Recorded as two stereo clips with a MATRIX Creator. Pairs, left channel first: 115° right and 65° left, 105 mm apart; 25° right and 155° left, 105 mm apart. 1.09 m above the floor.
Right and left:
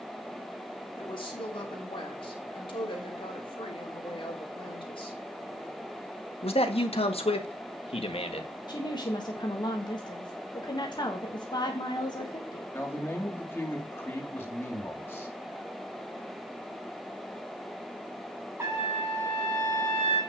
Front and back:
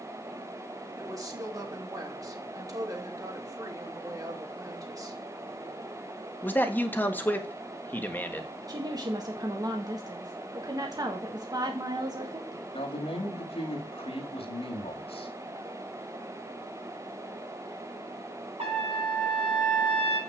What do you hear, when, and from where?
1.0 s a woman speaking: 150° right, 3 m
6.4 s a man speaking: 95° right, 1.5 m
8.7 s a woman speaking: 155° right, 1.4 m
12.7 s a man speaking: 45° right, 2.5 m
18.6 s a trumpet: 135° left, 3.5 m